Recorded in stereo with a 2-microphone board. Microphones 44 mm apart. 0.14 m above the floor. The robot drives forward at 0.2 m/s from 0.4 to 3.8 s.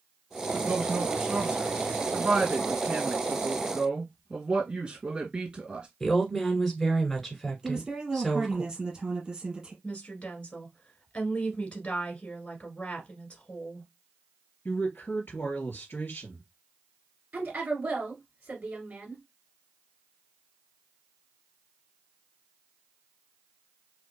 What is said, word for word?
Those noble sorcerers, provided we can make the boat go, of what use will it be to us? The old man was very much affected. There was very little so heartiness in the tone of this invitation. Mister Denzil, and leave me to die here like a rat in its hole. You recur to our illustration. And ever will, said the young man.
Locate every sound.
0.5 s a woman speaking: 25° right (ahead or behind), 2 m; by 5.9 s 30° right (ahead or behind), 1.9 m
6.0 s a woman speaking: 5° left (ahead or behind), 1.7 m
7.6 s a woman speaking: 20° right (ahead or behind), 1.9 m
9.8 s a woman speaking: 30° left (ahead or behind), 1.6 m
14.7 s a man speaking: 55° left (ahead or behind), 3 m
17.3 s a woman speaking: 50° right (ahead or behind), 2 m